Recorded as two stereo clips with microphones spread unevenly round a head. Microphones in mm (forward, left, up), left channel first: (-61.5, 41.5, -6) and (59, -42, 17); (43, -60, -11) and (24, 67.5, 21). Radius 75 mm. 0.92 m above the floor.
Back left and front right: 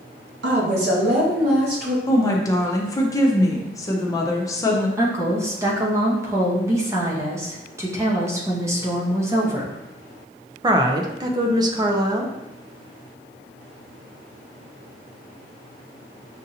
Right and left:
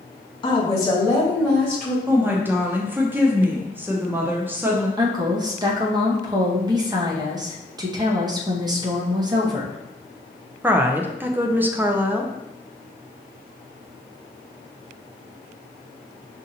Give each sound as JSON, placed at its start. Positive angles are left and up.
{"t": 0.4, "sound": "a woman speaking", "azimuth_deg": -35, "distance_m": 1.8}
{"t": 2.1, "sound": "a woman speaking", "azimuth_deg": -175, "distance_m": 0.8}
{"t": 5.0, "sound": "a woman speaking", "azimuth_deg": 40, "distance_m": 1.1}
{"t": 10.6, "sound": "a woman speaking", "azimuth_deg": 10, "distance_m": 0.5}